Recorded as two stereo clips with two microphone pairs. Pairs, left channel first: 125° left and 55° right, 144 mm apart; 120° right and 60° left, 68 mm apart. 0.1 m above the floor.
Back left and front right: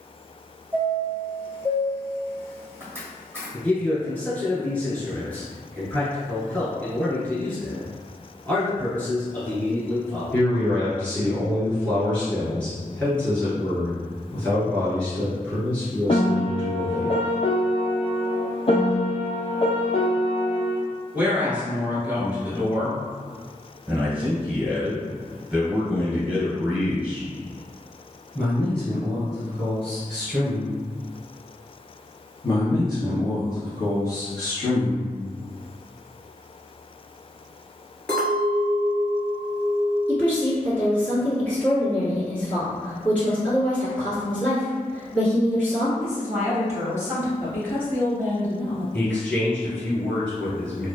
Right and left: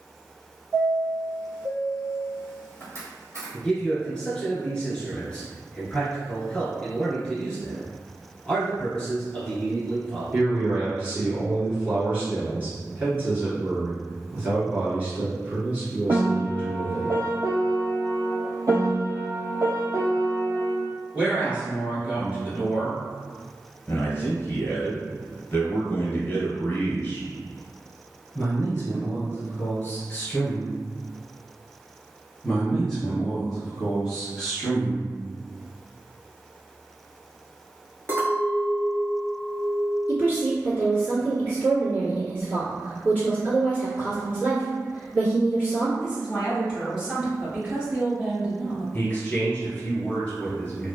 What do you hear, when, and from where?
0.7 s a chime: 20° left, 1.3 m
3.5 s a man speaking: 175° right, 1.2 m
10.3 s a man speaking: 65° left, 1.2 m
16.1 s a piano: 85° left, 0.7 m
21.1 s a woman speaking: 15° left, 1.4 m
23.9 s a man speaking: 115° right, 1.1 m
28.4 s a man speaking: 135° right, 1.2 m
32.4 s a man speaking: 130° left, 1.5 m
38.1 s a clink: 45° left, 1.0 m
40.1 s a woman speaking: 55° left, 1.8 m
46.0 s a woman speaking: 5° right, 1.2 m
47.4 s a woman speaking: 100° left, 1.1 m
48.9 s a man speaking: 160° right, 1.3 m